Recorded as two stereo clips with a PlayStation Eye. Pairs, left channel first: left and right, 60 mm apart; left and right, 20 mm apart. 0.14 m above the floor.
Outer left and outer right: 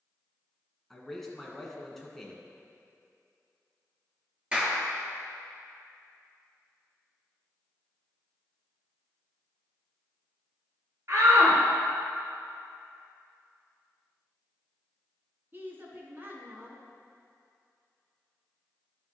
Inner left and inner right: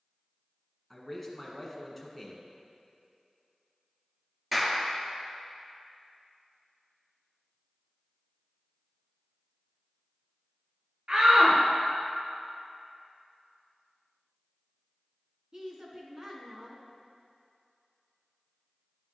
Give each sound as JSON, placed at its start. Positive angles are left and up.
{"t": 0.9, "sound": "a man speaking", "side_deg": 5, "distance_m": 1.3}
{"t": 4.5, "sound": "a clap", "side_deg": -20, "distance_m": 1.9}
{"t": 11.1, "sound": "a shout", "side_deg": -55, "distance_m": 2.5}
{"t": 15.5, "sound": "a woman speaking", "side_deg": -35, "distance_m": 1.2}